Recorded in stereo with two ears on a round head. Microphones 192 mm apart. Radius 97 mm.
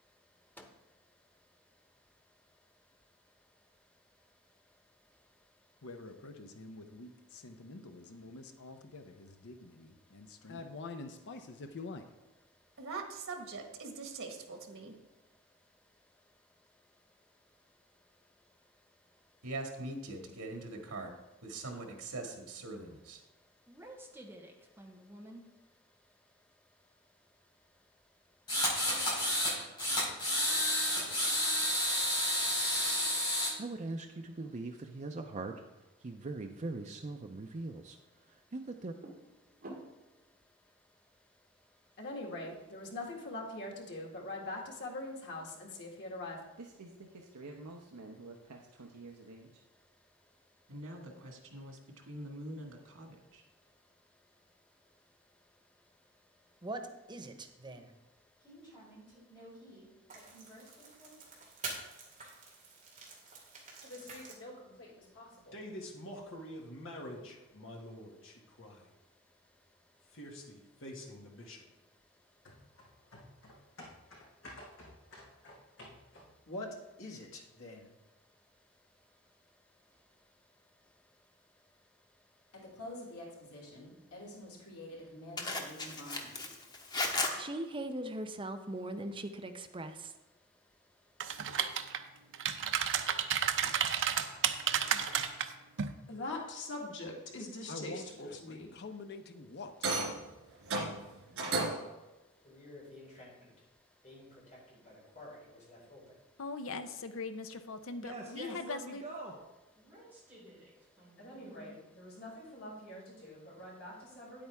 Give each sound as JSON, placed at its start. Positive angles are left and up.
{"t": 0.6, "sound": "a microwave", "side_deg": 10, "distance_m": 0.9}
{"t": 5.8, "sound": "a man speaking", "side_deg": 75, "distance_m": 0.9}
{"t": 10.5, "sound": "a man speaking", "side_deg": 60, "distance_m": 0.6}
{"t": 12.8, "sound": "a woman speaking", "side_deg": -70, "distance_m": 1.5}
{"t": 19.4, "sound": "a man speaking", "side_deg": -85, "distance_m": 1.9}
{"t": 23.7, "sound": "a woman speaking", "side_deg": -10, "distance_m": 1.1}
{"t": 28.5, "sound": "a drill", "side_deg": 20, "distance_m": 5.5}
{"t": 33.6, "sound": "a man speaking", "side_deg": -35, "distance_m": 0.6}
{"t": 39.0, "sound": "dishes clattering", "side_deg": -45, "distance_m": 2.0}
{"t": 42.0, "sound": "a woman speaking", "side_deg": 60, "distance_m": 2.0}
{"t": 46.6, "sound": "a man speaking", "side_deg": -85, "distance_m": 0.8}
{"t": 50.7, "sound": "a woman speaking", "side_deg": -75, "distance_m": 1.8}
{"t": 56.6, "sound": "a man speaking", "side_deg": -20, "distance_m": 0.9}
{"t": 58.4, "sound": "a woman speaking", "side_deg": 20, "distance_m": 5.5}
{"t": 60.1, "sound": "frying", "side_deg": -35, "distance_m": 2.5}
{"t": 63.8, "sound": "a woman speaking", "side_deg": 70, "distance_m": 5.0}
{"t": 65.5, "sound": "a man speaking", "side_deg": 60, "distance_m": 1.8}
{"t": 72.5, "sound": "running footsteps", "side_deg": 75, "distance_m": 3.5}
{"t": 76.5, "sound": "a man speaking", "side_deg": 75, "distance_m": 1.9}
{"t": 82.5, "sound": "a woman speaking", "side_deg": 85, "distance_m": 3.0}
{"t": 85.4, "sound": "a zipper", "side_deg": 20, "distance_m": 1.0}
{"t": 87.4, "sound": "a woman speaking", "side_deg": -25, "distance_m": 0.6}
{"t": 91.2, "sound": "typing on a keyboard", "side_deg": -65, "distance_m": 0.6}
{"t": 96.1, "sound": "a woman speaking", "side_deg": 65, "distance_m": 2.0}
{"t": 97.7, "sound": "a man speaking", "side_deg": 55, "distance_m": 0.8}
{"t": 99.8, "sound": "a rattle", "side_deg": -70, "distance_m": 2.5}
{"t": 102.4, "sound": "a man speaking", "side_deg": 35, "distance_m": 4.5}
{"t": 106.4, "sound": "a woman speaking", "side_deg": 65, "distance_m": 0.7}
{"t": 108.0, "sound": "a man speaking", "side_deg": -30, "distance_m": 1.1}
{"t": 109.8, "sound": "a woman speaking", "side_deg": -10, "distance_m": 5.0}
{"t": 111.2, "sound": "a woman speaking", "side_deg": 50, "distance_m": 5.5}